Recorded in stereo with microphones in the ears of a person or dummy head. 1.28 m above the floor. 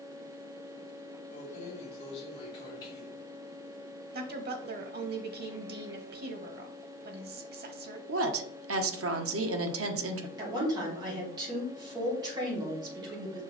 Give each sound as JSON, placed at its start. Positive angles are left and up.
{"t": 1.3, "sound": "keys jangling", "side_deg": 45, "distance_m": 2.5}
{"t": 4.1, "sound": "a woman speaking", "side_deg": -50, "distance_m": 1.0}
{"t": 8.1, "sound": "a woman speaking", "side_deg": -75, "distance_m": 1.0}
{"t": 10.4, "sound": "a woman speaking", "side_deg": -20, "distance_m": 3.0}